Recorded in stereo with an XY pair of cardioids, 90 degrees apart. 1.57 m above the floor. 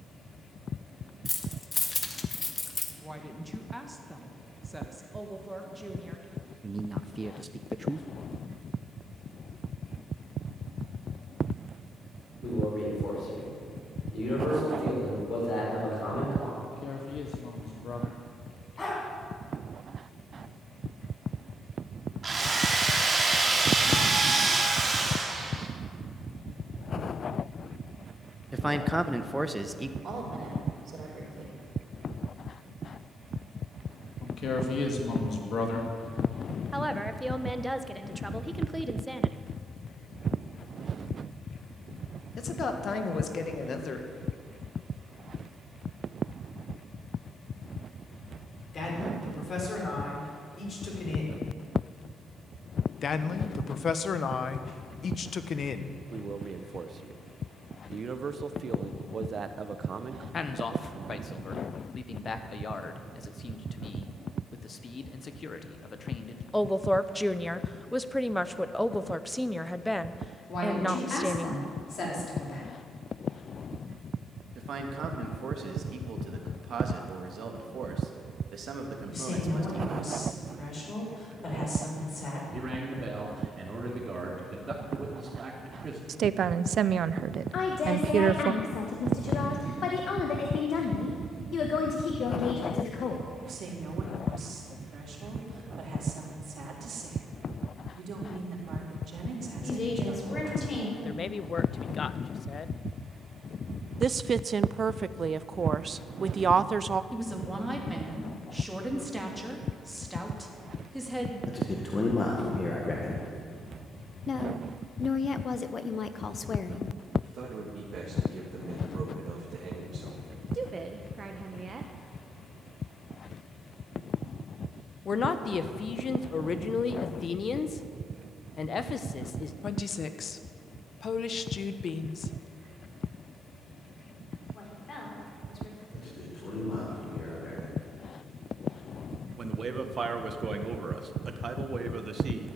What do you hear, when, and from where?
1.2 s keys jangling: 30° left, 1.4 m
3.0 s a woman speaking: 5° right, 1.3 m
5.1 s a woman speaking: 15° right, 1.9 m
6.6 s a man speaking: 30° right, 0.7 m
12.4 s a man speaking: 60° left, 6.5 m
16.6 s a man speaking: 65° left, 1.3 m
18.8 s a dog barking: 40° left, 4 m
22.2 s a drill: 35° right, 2.5 m
28.5 s a man speaking: 10° right, 1.0 m
30.0 s a woman speaking: 45° right, 4.5 m
34.2 s a man speaking: 60° left, 2.5 m
36.7 s a woman speaking: 5° right, 1.1 m
42.4 s a woman speaking: 55° left, 1.7 m
48.7 s a man speaking: 50° left, 5.5 m
53.0 s a man speaking: 55° left, 1.0 m
56.1 s a man speaking: 50° right, 1.0 m
60.3 s a man speaking: 45° left, 1.3 m
66.5 s a woman speaking: 5° left, 0.8 m
70.5 s a woman speaking: 60° left, 4.5 m
74.5 s a man speaking: 65° right, 2 m
79.1 s a woman speaking: 45° left, 7 m
82.5 s a man speaking: 40° right, 3 m
86.1 s a woman speaking: 65° right, 0.5 m
87.5 s a woman speaking: 70° left, 1.3 m
93.4 s a woman speaking: 60° right, 4 m
99.6 s a woman speaking: 40° left, 5 m
101.0 s a man speaking: 50° left, 0.6 m
104.0 s a woman speaking: 45° right, 0.5 m
107.1 s a woman speaking: 5° right, 2.5 m
111.5 s a man speaking: 35° left, 1.9 m
114.3 s a woman speaking: 45° left, 1.0 m
117.2 s a man speaking: 60° right, 2.5 m
120.5 s a woman speaking: 45° right, 1.0 m
125.0 s a man speaking: 50° left, 1.0 m
129.6 s a woman speaking: 55° left, 0.9 m
134.5 s a woman speaking: 40° left, 5 m
135.9 s a man speaking: 60° left, 5.5 m
139.4 s a man speaking: 50° right, 1.5 m